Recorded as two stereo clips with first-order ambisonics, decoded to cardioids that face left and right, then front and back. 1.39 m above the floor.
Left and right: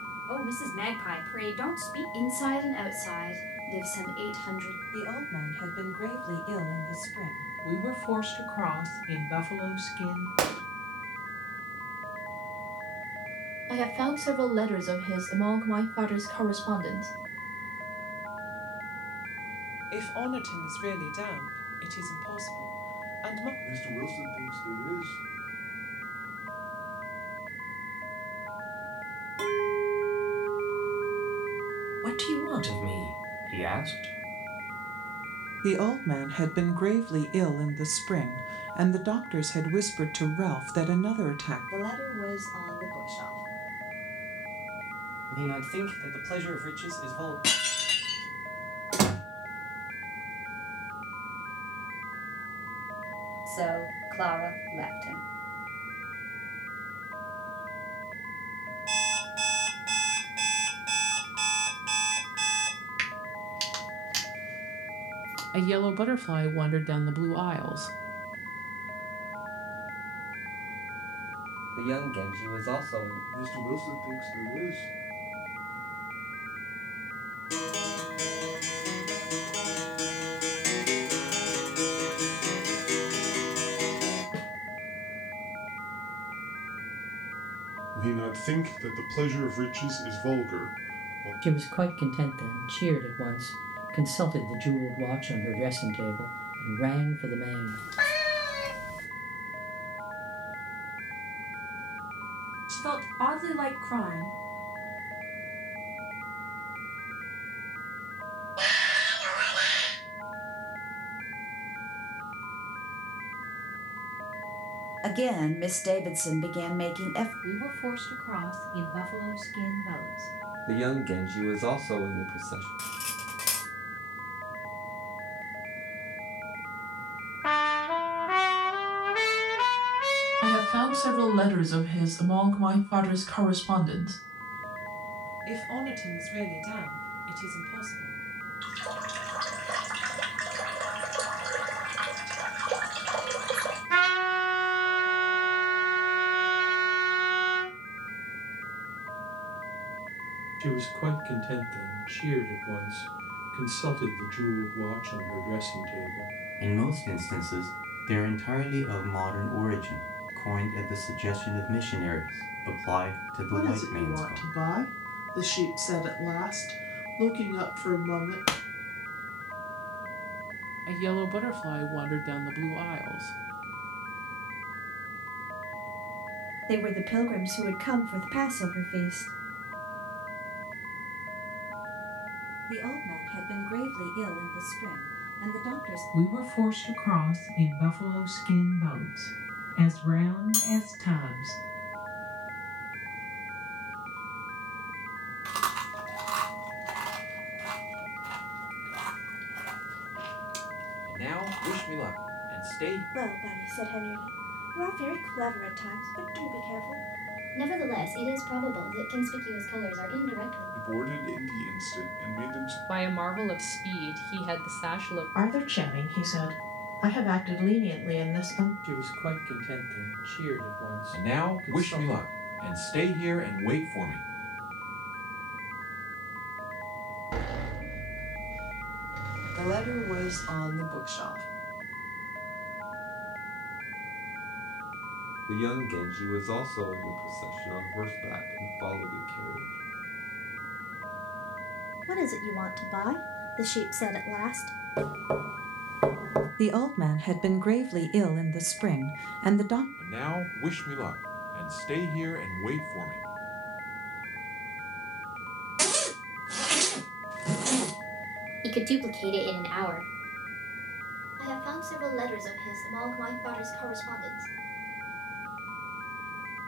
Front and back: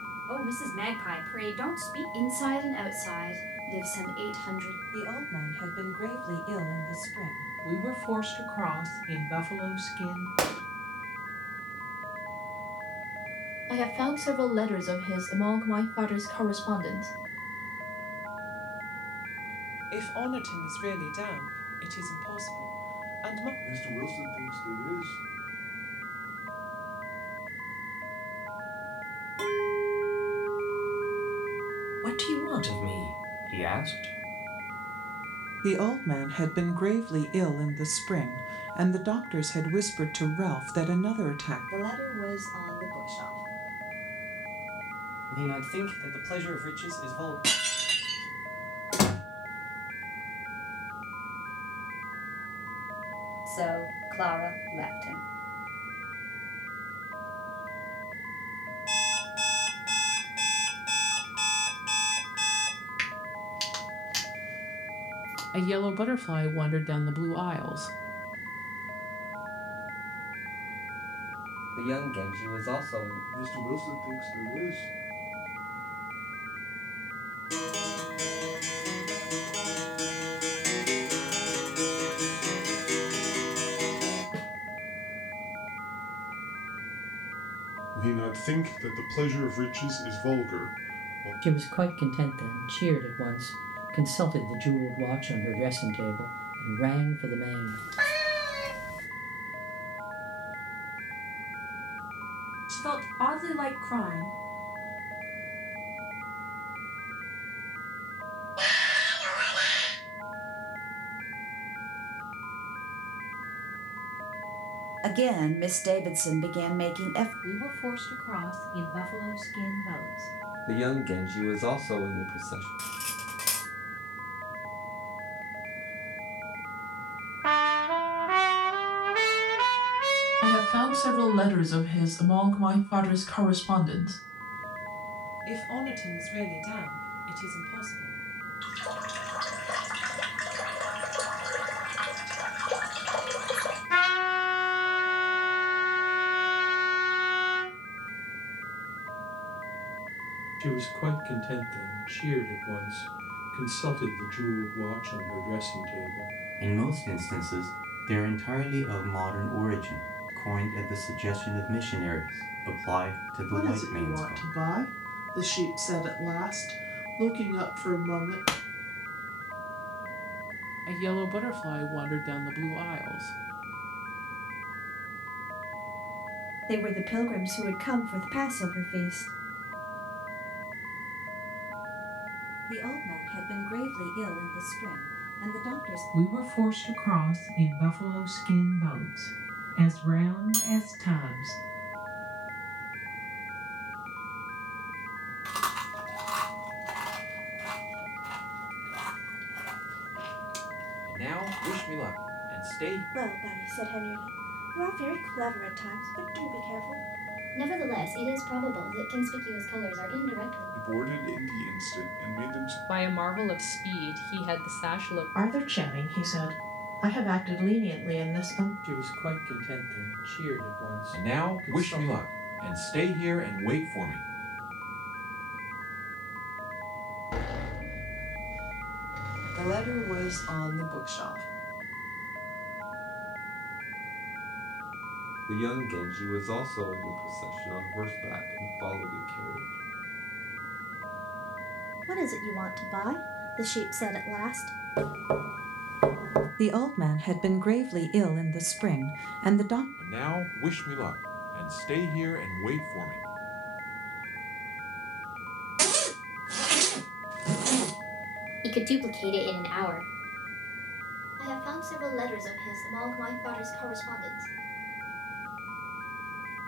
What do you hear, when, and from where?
0.3 s a woman speaking: 110° left, 1.4 m
2.1 s a woman speaking: 145° left, 2.5 m
4.9 s a woman speaking: 120° left, 3 m
7.6 s a woman speaking: 100° left, 1.2 m
10.4 s a gunshot: 120° right, 0.7 m
13.7 s a woman speaking: 65° right, 1.9 m
19.9 s a woman speaking: 45° left, 0.8 m
23.6 s a man speaking: 40° right, 1.4 m
29.4 s a clink: 110° right, 1.6 m
32.0 s a man speaking: 25° right, 1.0 m
35.6 s a woman speaking: 125° right, 0.6 m
41.7 s a woman speaking: 170° left, 1.4 m
45.3 s a man speaking: 55° right, 2 m
47.4 s dishes clattering: 120° left, 1.5 m
48.9 s a door slam: 55° right, 1.8 m
53.5 s a woman speaking: 55° right, 2 m
58.9 s an alarm clock: 55° right, 2.5 m
63.0 s a crack: 95° right, 1.3 m
65.5 s a woman speaking: 80° right, 0.6 m
71.8 s a man speaking: 75° right, 1.6 m
73.3 s a man speaking: 125° left, 2.5 m
77.5 s a guitar: 70° left, 0.9 m
84.3 s a snare drum: 100° left, 0.6 m
88.0 s a man speaking: 40° right, 2 m
91.4 s a man speaking: 150° right, 0.6 m
97.7 s a cat meowing: 115° left, 3.5 m
102.7 s a woman speaking: 85° right, 3 m
108.6 s a shout: 115° right, 0.9 m
115.0 s a woman speaking: straight behind, 0.7 m
117.4 s a woman speaking: 75° right, 0.9 m
120.7 s a man speaking: 45° right, 2.5 m
122.8 s cutlery clinking: 60° left, 0.9 m
127.4 s a trumpet: 155° left, 0.8 m
130.4 s a woman speaking: 55° right, 3 m
135.5 s a woman speaking: 40° right, 2.0 m
138.6 s a running tap: 65° right, 3 m
143.9 s a trumpet: 60° right, 2 m
150.6 s a man speaking: 70° right, 2.5 m
156.6 s a man speaking: 105° left, 2 m
163.5 s a woman speaking: 100° left, 2.5 m
168.5 s a pop: 55° left, 0.6 m
170.9 s a woman speaking: 115° right, 0.7 m
176.7 s a woman speaking: 80° right, 1.4 m
182.7 s a woman speaking: 95° right, 2.0 m
186.1 s a woman speaking: 125° left, 3 m
190.5 s a chime: 120° left, 1.8 m
195.4 s chewing: 105° right, 1.1 m
201.1 s a man speaking: 105° left, 1.2 m
203.1 s a woman speaking: 145° left, 1.5 m
207.5 s a woman speaking: 125° left, 2.5 m
210.7 s a man speaking: 170° right, 1.0 m
212.9 s a woman speaking: 15° right, 0.8 m
215.3 s a woman speaking: 110° left, 2.0 m
218.8 s a man speaking: 100° right, 1.2 m
221.1 s a man speaking: 115° left, 2.5 m
227.3 s a sliding door: 55° right, 0.7 m
229.6 s a woman speaking: 60° right, 2.5 m
235.5 s a man speaking: 95° left, 1.9 m
242.1 s a woman speaking: 105° left, 0.7 m
245.0 s knocking: 165° right, 0.6 m
246.6 s a woman speaking: 130° right, 0.5 m
250.0 s a man speaking: 20° left, 0.6 m
255.8 s a zipper: 160° right, 0.5 m
258.6 s a woman speaking: 40° right, 0.9 m
261.4 s a woman speaking: 75° right, 2.5 m